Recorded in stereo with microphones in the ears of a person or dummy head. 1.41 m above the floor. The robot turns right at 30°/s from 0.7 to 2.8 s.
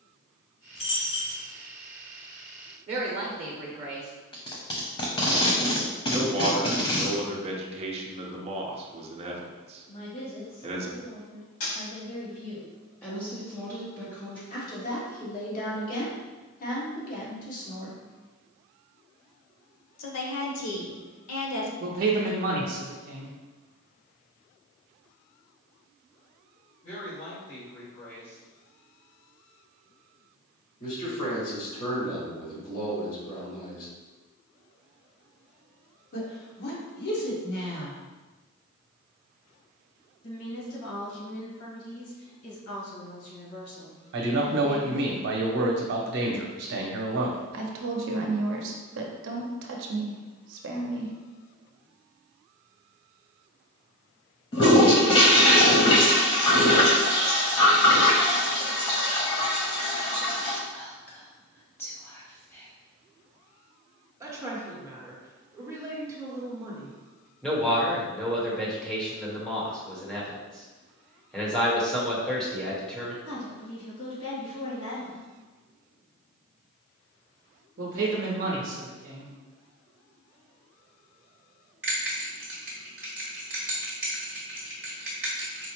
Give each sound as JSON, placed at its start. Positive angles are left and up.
{"t": 0.8, "sound": "a dropped coin", "side_deg": 30, "distance_m": 1.1}
{"t": 2.9, "sound": "a woman speaking", "side_deg": -35, "distance_m": 0.5}
{"t": 4.3, "sound": "tape being pulled", "side_deg": 30, "distance_m": 0.6}
{"t": 6.1, "sound": "a man speaking", "side_deg": -35, "distance_m": 0.7}
{"t": 9.9, "sound": "a woman speaking", "side_deg": 40, "distance_m": 0.6}
{"t": 11.6, "sound": "a dropped coin", "side_deg": 65, "distance_m": 2.0}
{"t": 13.0, "sound": "a woman speaking", "side_deg": 5, "distance_m": 0.8}
{"t": 14.5, "sound": "a woman speaking", "side_deg": 45, "distance_m": 1.5}
{"t": 20.0, "sound": "a woman speaking", "side_deg": 85, "distance_m": 0.8}
{"t": 21.8, "sound": "a man speaking", "side_deg": -55, "distance_m": 0.6}
{"t": 26.8, "sound": "a woman speaking", "side_deg": 65, "distance_m": 1.9}
{"t": 30.8, "sound": "a man speaking", "side_deg": 45, "distance_m": 2.0}
{"t": 36.1, "sound": "a woman speaking", "side_deg": 60, "distance_m": 1.4}
{"t": 40.2, "sound": "a woman speaking", "side_deg": 85, "distance_m": 1.3}
{"t": 44.1, "sound": "a man speaking", "side_deg": -60, "distance_m": 0.7}
{"t": 47.5, "sound": "a woman speaking", "side_deg": -70, "distance_m": 0.7}
{"t": 54.5, "sound": "a toilet flushing", "side_deg": 30, "distance_m": 0.6}
{"t": 60.7, "sound": "whispering", "side_deg": 10, "distance_m": 1.2}
{"t": 64.2, "sound": "a woman speaking", "side_deg": -20, "distance_m": 1.0}
{"t": 67.4, "sound": "a man speaking", "side_deg": 0, "distance_m": 1.0}
{"t": 73.2, "sound": "a woman speaking", "side_deg": 85, "distance_m": 1.5}
{"t": 77.8, "sound": "a man speaking", "side_deg": -50, "distance_m": 0.7}
{"t": 81.8, "sound": "a bell", "side_deg": -15, "distance_m": 1.1}